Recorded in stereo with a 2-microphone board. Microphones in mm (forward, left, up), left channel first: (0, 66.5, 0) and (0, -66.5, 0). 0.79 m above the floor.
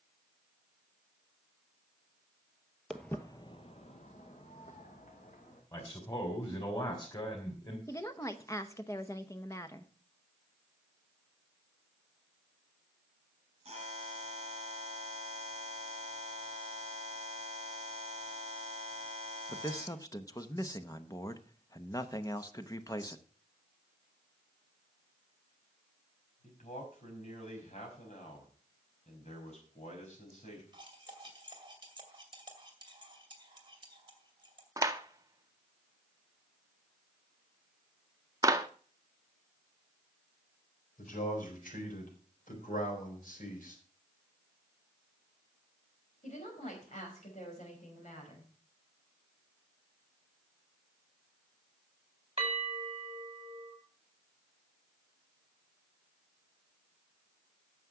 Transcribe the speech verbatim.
I suppose in Alaska and in... He did not like to ask if there was anything the matter. But this substance was missing on board, and nothing else could replace it. He talked for nearly half an hour, and there was quite a sensation. The jaws retreated, the growling ceased. He did not like to ask if there was anything the matter.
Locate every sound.
2.9 s footsteps: centre (ahead or behind), 0.9 m; by 5.6 s 65° left (ahead or behind), 2.5 m
5.7 s a man speaking: 30° left (ahead or behind), 2.5 m
7.9 s a woman speaking: 20° left (ahead or behind), 0.8 m
13.7 s a buzzer: 45° right (ahead or behind), 4.5 m
19.5 s a man speaking: 25° left (ahead or behind), 0.8 m
26.4 s a man speaking: 60° left (ahead or behind), 5 m
30.7 s cutlery clinking: 35° right (ahead or behind), 2 m
34.8 s a clap: 25° right (ahead or behind), 0.7 m
41.0 s a man speaking: 75° left (ahead or behind), 4.5 m
46.2 s a woman speaking: 60° left (ahead or behind), 4.5 m
52.4 s a bell: 40° right (ahead or behind), 4 m